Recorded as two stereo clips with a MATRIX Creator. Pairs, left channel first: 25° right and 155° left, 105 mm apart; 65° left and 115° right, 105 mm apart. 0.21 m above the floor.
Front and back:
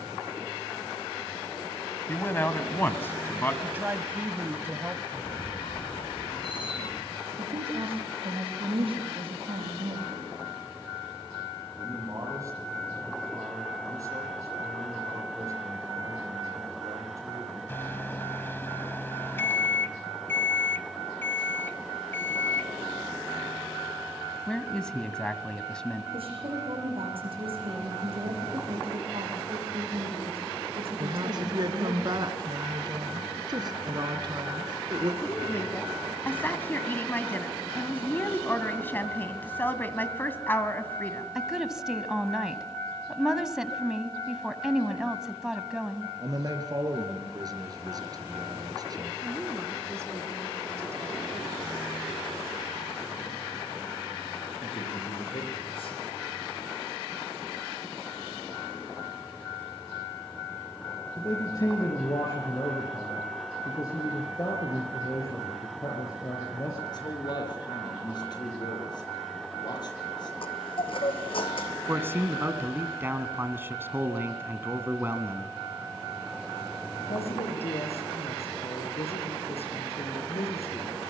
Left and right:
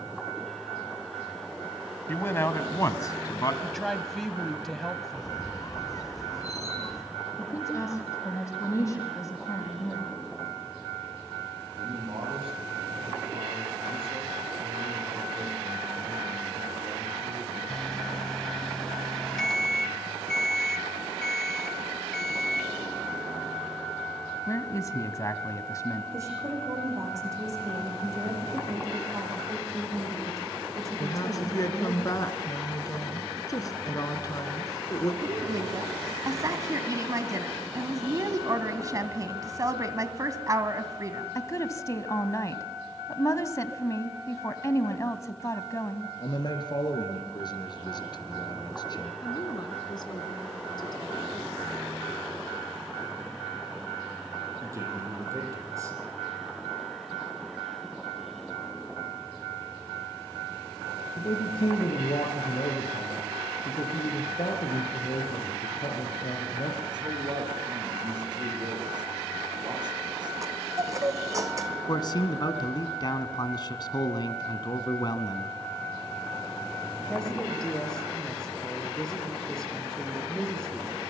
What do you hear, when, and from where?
2.1 s a man speaking: 20° left, 1.5 m; by 3.5 s 40° left, 1.8 m
3.6 s a woman speaking: 150° left, 1.0 m
5.2 s a squeak: 10° left, 3 m
7.4 s a woman speaking: 130° left, 6.5 m
11.8 s a man speaking: 145° right, 8.5 m
17.7 s a microwave: 10° right, 0.7 m
24.5 s a man speaking: 55° left, 1.4 m
26.1 s a woman speaking: 175° right, 10 m
31.0 s a woman speaking: 115° left, 2 m
35.2 s a woman speaking: 80° right, 1.9 m
41.4 s a woman speaking: 80° left, 1.5 m
46.2 s a man speaking: 110° left, 4 m
49.2 s a woman speaking: 100° left, 2 m
54.6 s a man speaking: 55° right, 7 m
61.2 s a man speaking: 30° left, 4 m
66.9 s a man speaking: 70° right, 7 m
70.4 s a chime: 55° right, 2 m
71.9 s a man speaking: 95° left, 1.8 m
77.1 s a woman speaking: 15° right, 5 m